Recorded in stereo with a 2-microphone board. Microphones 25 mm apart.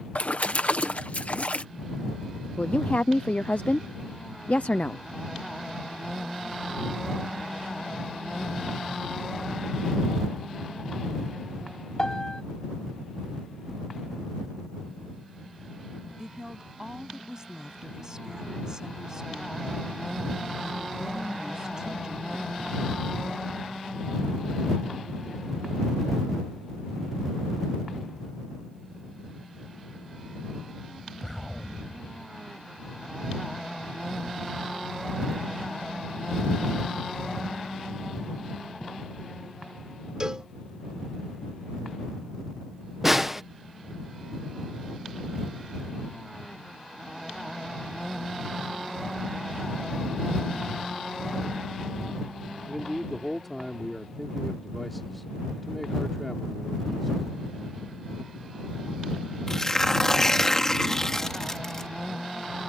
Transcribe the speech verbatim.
Will you have me for your husband? Yes or no? It held all that was left of the scattered center square. Indeed, the whole time we are thinking of devices to make our travel more easy.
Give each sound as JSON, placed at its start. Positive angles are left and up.
{"t": 0.1, "sound": "a splash", "side_deg": 70}
{"t": 2.6, "sound": "a woman speaking", "side_deg": 80}
{"t": 12.0, "sound": "a piano", "side_deg": 30}
{"t": 16.2, "sound": "a woman speaking", "side_deg": -25}
{"t": 31.2, "sound": "an explosion", "side_deg": 5}
{"t": 40.2, "sound": "a cowbell", "side_deg": -30}
{"t": 43.0, "sound": "a snare drum", "side_deg": -15}
{"t": 52.7, "sound": "a man speaking", "side_deg": 0}
{"t": 59.5, "sound": "tearing paper", "side_deg": 20}